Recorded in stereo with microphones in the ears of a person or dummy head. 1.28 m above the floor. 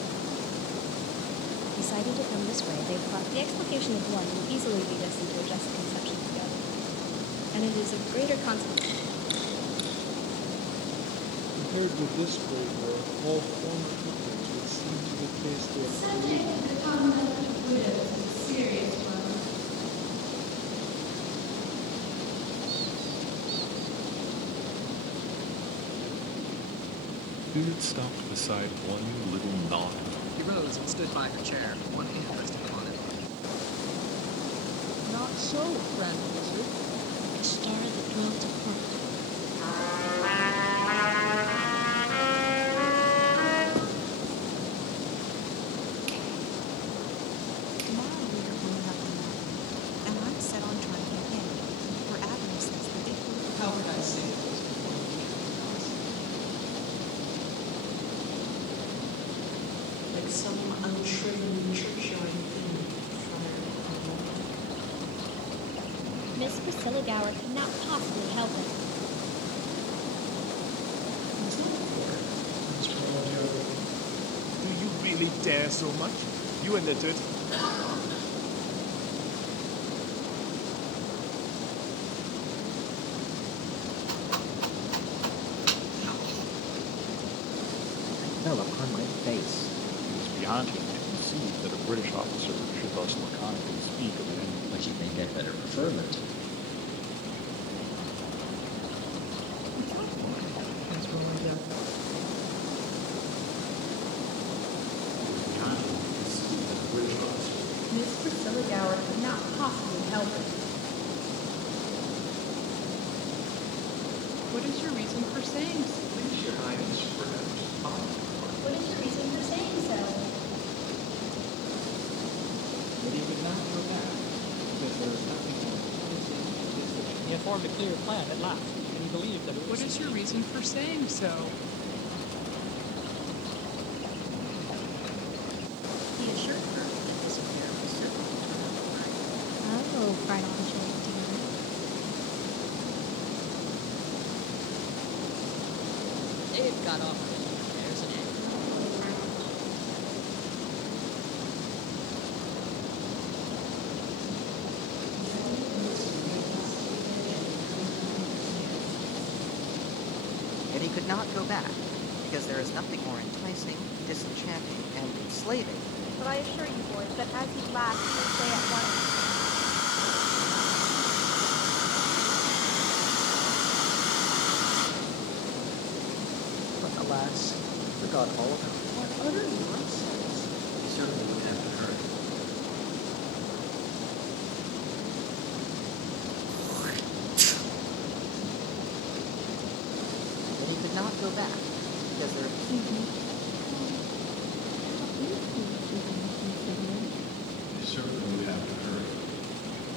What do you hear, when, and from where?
1.8 s a woman speaking: 40° left (ahead or behind), 1.3 m; by 3.2 s 25° right (ahead or behind), 1.5 m
3.3 s a woman speaking: 30° left (ahead or behind), 1.3 m
8.8 s chewing: 30° right (ahead or behind), 3.5 m
11.6 s a man speaking: 35° right (ahead or behind), 0.9 m
15.8 s a woman speaking: 60° right (ahead or behind), 10 m
22.7 s a squeak: 70° right (ahead or behind), 1.0 m
27.5 s a man speaking: 40° right (ahead or behind), 0.5 m
30.4 s a man speaking: 75° right (ahead or behind), 0.7 m
35.1 s a woman speaking: 25° right (ahead or behind), 0.5 m
37.2 s a woman speaking: 35° right (ahead or behind), 1.1 m
39.6 s a trumpet: 10° left (ahead or behind), 9 m
43.8 s a finger snap: 75° right (ahead or behind), 1.9 m
47.9 s a woman speaking: 80° left, 0.8 m
53.6 s a woman speaking: 35° left (ahead or behind), 9 m
60.1 s a woman speaking: 65° left (ahead or behind), 6.5 m
66.4 s a woman speaking: 30° right (ahead or behind), 1.1 m
71.4 s a woman speaking: 65° right (ahead or behind), 6.5 m
74.6 s a man speaking: 15° right (ahead or behind), 0.6 m
77.5 s a cough: 10° left (ahead or behind), 5.5 m
84.1 s a whoosh: 80° right, 0.6 m
88.2 s a man speaking: 10° left (ahead or behind), 0.9 m
90.1 s a man speaking: 10° right (ahead or behind), 0.8 m
94.7 s a man speaking: 30° left (ahead or behind), 2.5 m
99.8 s a woman speaking: 80° right, 1.4 m
105.2 s a man speaking: 70° right (ahead or behind), 4 m
107.9 s a woman speaking: 10° left (ahead or behind), 3 m
114.5 s a woman speaking: centre (ahead or behind), 1.7 m
116.1 s a man speaking: 10° right (ahead or behind), 6 m
118.6 s a woman speaking: 30° left (ahead or behind), 7.5 m
123.0 s a man speaking: 35° right (ahead or behind), 2 m
127.2 s a man speaking: 20° left (ahead or behind), 0.8 m
129.7 s a woman speaking: 80° left, 1.2 m
136.2 s a woman speaking: 85° right, 1.5 m
139.6 s a woman speaking: 80° left, 1.0 m
146.5 s a man speaking: 70° left (ahead or behind), 0.8 m
148.3 s a woman speaking: 60° right (ahead or behind), 8 m
155.1 s a woman speaking: 50° right (ahead or behind), 7 m
160.7 s a man speaking: 15° left (ahead or behind), 0.5 m
166.2 s a woman speaking: 10° left (ahead or behind), 1.1 m
167.9 s a hair dryer: 65° left (ahead or behind), 5 m
176.8 s a man speaking: 60° left (ahead or behind), 1.3 m
178.9 s a woman speaking: 25° left (ahead or behind), 3 m
180.8 s a man speaking: 80° right, 4 m
186.5 s throat clearing: 65° right (ahead or behind), 1.1 m
190.6 s a man speaking: 20° right (ahead or behind), 1.5 m
192.6 s a woman speaking: 15° left (ahead or behind), 1.7 m
197.7 s a man speaking: 35° left (ahead or behind), 8.5 m